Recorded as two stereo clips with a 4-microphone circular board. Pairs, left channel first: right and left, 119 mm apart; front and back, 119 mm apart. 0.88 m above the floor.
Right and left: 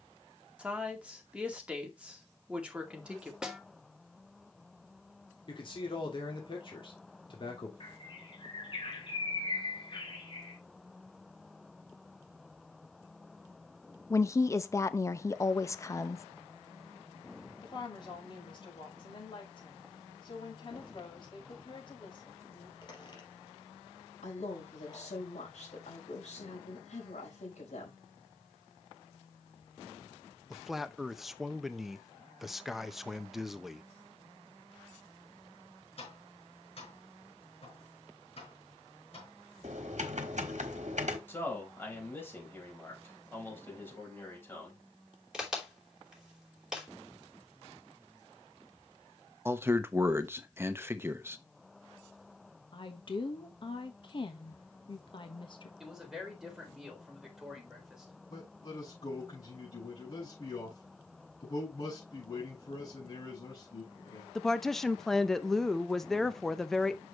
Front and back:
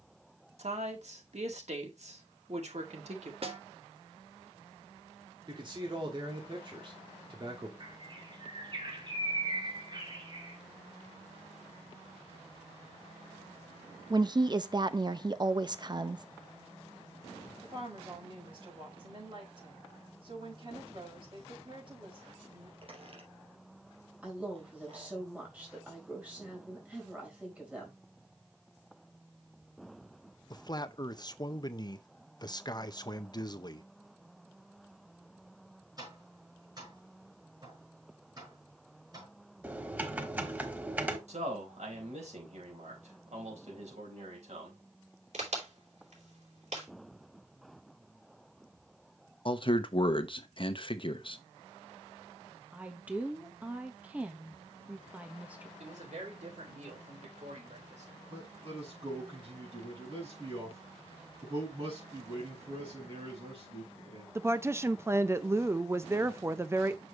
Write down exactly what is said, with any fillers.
Besides the estates, which were contiguous. You could see it all there in the pictures. Tobacco. When he is that near, he always comes. The farmers all knew Mister Watson and liked him, so when Kenneth rose, they prepared to listen. I long for them so much that I grow sad whenever I think of them. The flat earth swung beneath, the sky swam dizzily. So, I am missing, he remarked, almost in his ordinary tone. Altered words and figures. I do, I can, replied Mister It was a very different meal from Victorian breakfast. Let, let us go, continued De Winter. Let us be off. The boat must be waiting for us, and there is our sloop. Uh... The partition planned at Loo was therefore the very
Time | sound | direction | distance
0.6 | a woman speaking | 170° left | 2 m
3.4 | a snare drum | 170° left | 1.4 m
5.5 | a man speaking | 135° right | 2.5 m
7.8 | a bird | 135° right | 2 m
14.1 | a woman speaking | 145° right | 0.5 m
17.6 | a woman speaking | 135° right | 5.5 m
22.8 | a squeak | 140° right | 3.5 m
24.2 | a man speaking | 100° right | 4.5 m
30.5 | a man speaking | 5° left | 0.6 m
36.0 | tapping | 125° right | 5.5 m
39.6 | typing on a keyboard | 105° left | 1.3 m
41.3 | a man speaking | 160° right | 4 m
45.3 | a crack | 175° left | 4 m
49.5 | a man speaking | 25° left | 0.8 m
52.7 | a woman speaking | 105° right | 1.1 m
55.8 | a man speaking | 175° left | 3.5 m
58.3 | a man speaking | 135° right | 5.5 m
64.3 | a woman speaking | 175° right | 0.5 m